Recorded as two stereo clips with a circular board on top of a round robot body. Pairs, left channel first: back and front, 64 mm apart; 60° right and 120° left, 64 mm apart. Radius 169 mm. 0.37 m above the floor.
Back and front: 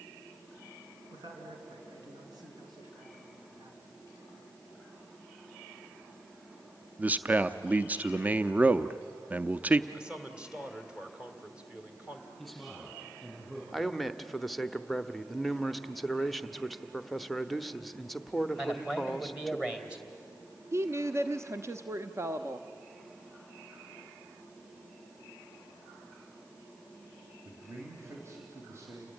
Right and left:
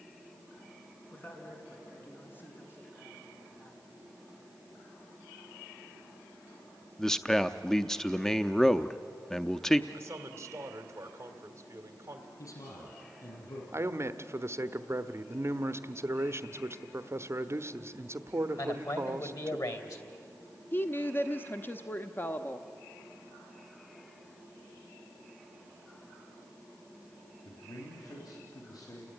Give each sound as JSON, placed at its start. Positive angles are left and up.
{"t": 1.1, "sound": "a man speaking", "azimuth_deg": 0, "distance_m": 4.5}
{"t": 7.0, "sound": "a man speaking", "azimuth_deg": 10, "distance_m": 0.8}
{"t": 9.9, "sound": "a man speaking", "azimuth_deg": 75, "distance_m": 2.5}
{"t": 12.4, "sound": "a man speaking", "azimuth_deg": -90, "distance_m": 6.0}
{"t": 13.7, "sound": "a man speaking", "azimuth_deg": 90, "distance_m": 1.1}
{"t": 18.6, "sound": "a man speaking", "azimuth_deg": -75, "distance_m": 2.5}
{"t": 20.7, "sound": "a woman speaking", "azimuth_deg": -15, "distance_m": 1.1}
{"t": 27.4, "sound": "a man speaking", "azimuth_deg": -45, "distance_m": 3.0}